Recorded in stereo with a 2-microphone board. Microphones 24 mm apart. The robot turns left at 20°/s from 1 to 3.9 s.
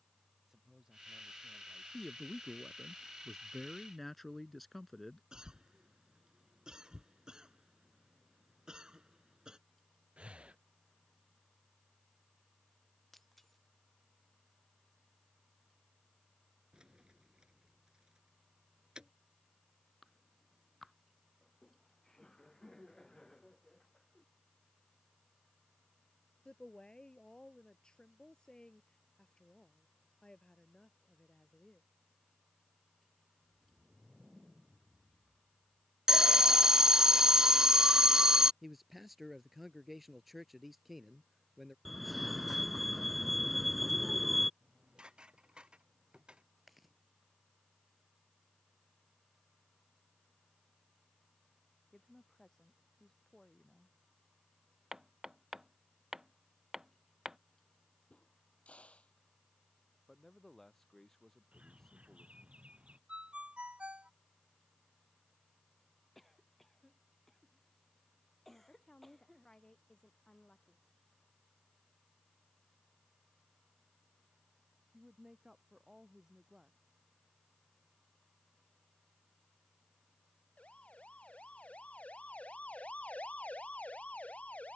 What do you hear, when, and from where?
0.5 s a man speaking: 25° right (ahead or behind); by 1.8 s 5° right (ahead or behind)
1.9 s a man speaking: 20° left (ahead or behind); by 5.2 s 5° left (ahead or behind)
5.3 s a cough: 30° right (ahead or behind)
10.2 s breathing: 60° right (ahead or behind)
13.1 s breaking glass: centre (ahead or behind)
16.7 s keys jangling: 30° right (ahead or behind)
20.0 s a clap: 5° right (ahead or behind)
21.4 s laughter: 15° left (ahead or behind)
26.4 s a woman speaking: 40° left (ahead or behind)
33.4 s a whoosh: centre (ahead or behind)
36.1 s an alarm: 20° right (ahead or behind)
38.6 s a man speaking: 10° right (ahead or behind)
41.9 s a fire alarm: 5° right (ahead or behind)
44.6 s dishes clattering: 45° right (ahead or behind)
46.7 s chewing: centre (ahead or behind)
51.9 s a woman speaking: 10° left (ahead or behind)
54.9 s hammering: 25° right (ahead or behind)
58.1 s a crack: 55° left (ahead or behind)
60.1 s a man speaking: 5° left (ahead or behind)
61.5 s a bird: 65° right (ahead or behind)
63.1 s a ringtone: 45° right (ahead or behind)
66.2 s a cough: centre (ahead or behind)
68.5 s a woman speaking: 35° left (ahead or behind)
74.9 s a woman speaking: 25° right (ahead or behind)
80.6 s a siren: 55° left (ahead or behind); by 84.8 s 65° left (ahead or behind)